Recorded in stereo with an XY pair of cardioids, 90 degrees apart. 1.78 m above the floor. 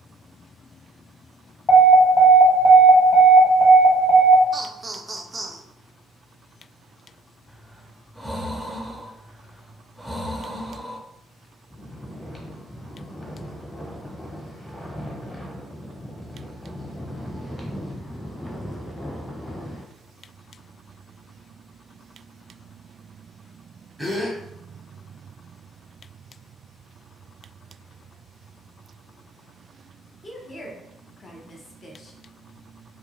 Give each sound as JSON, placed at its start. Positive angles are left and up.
{"t": 1.7, "sound": "an alarm", "azimuth_deg": 40, "distance_m": 0.8}
{"t": 4.5, "sound": "laughter", "azimuth_deg": -25, "distance_m": 0.5}
{"t": 7.5, "sound": "breathing", "azimuth_deg": 0, "distance_m": 0.5}
{"t": 11.7, "sound": "snoring", "azimuth_deg": 20, "distance_m": 0.8}
{"t": 16.9, "sound": "snoring", "azimuth_deg": 20, "distance_m": 0.8}
{"t": 24.0, "sound": "a gasp", "azimuth_deg": 5, "distance_m": 0.7}
{"t": 30.2, "sound": "a woman speaking", "azimuth_deg": 45, "distance_m": 0.8}